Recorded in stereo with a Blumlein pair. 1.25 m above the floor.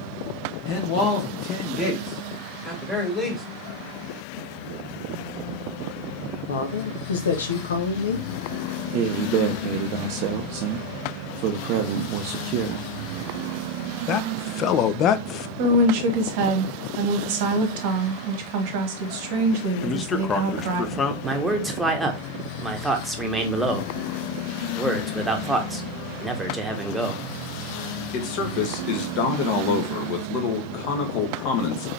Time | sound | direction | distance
0.7 | a man speaking | 50° left | 1.2 m
6.5 | a man speaking | 65° left | 0.8 m
8.9 | a man speaking | 40° right | 0.5 m
14.1 | a man speaking | 35° left | 0.5 m
15.6 | a woman speaking | 45° right | 1.1 m
19.8 | a man speaking | 20° left | 0.8 m
21.2 | a man speaking | 10° right | 1.1 m
28.1 | a man speaking | 40° left | 1.3 m